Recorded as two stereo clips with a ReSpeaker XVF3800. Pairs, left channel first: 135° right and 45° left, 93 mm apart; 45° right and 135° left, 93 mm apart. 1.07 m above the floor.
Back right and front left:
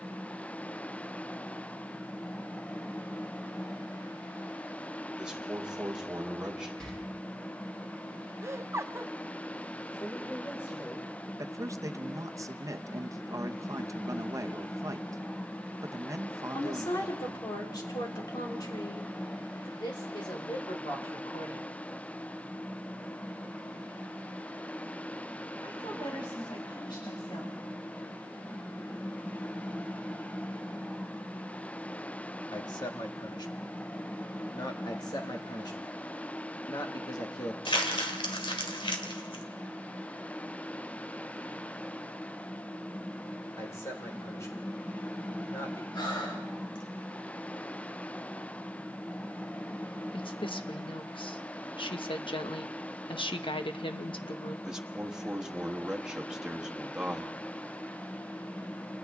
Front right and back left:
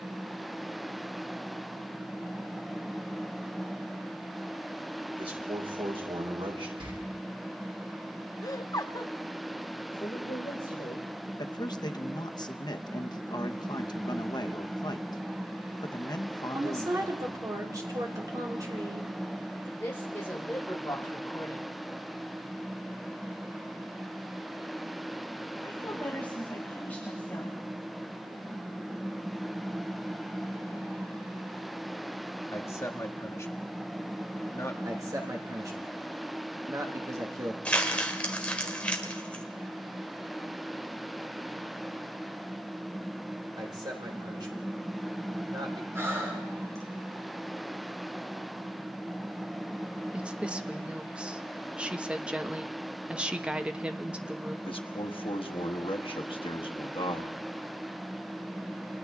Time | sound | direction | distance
5.2 | a man speaking | 125° left | 3.5 m
6.8 | a door slam | 145° left | 8.5 m
8.4 | laughter | 10° right | 1.2 m
9.9 | a woman speaking | 75° right | 4.5 m
11.4 | a man speaking | 5° right | 0.8 m
16.5 | a woman speaking | 175° right | 3.5 m
19.8 | a man speaking | 110° right | 4 m
25.6 | a woman speaking | 115° right | 7.5 m
32.5 | a man speaking | 100° right | 2 m
34.9 | a man speaking | 170° right | 1.6 m
37.6 | crumpling | 120° right | 2 m
43.6 | a man speaking | 170° left | 4 m
45.9 | breathing | 165° right | 4.5 m
50.1 | a woman speaking | 145° right | 1.0 m
54.6 | a man speaking | 35° right | 1.4 m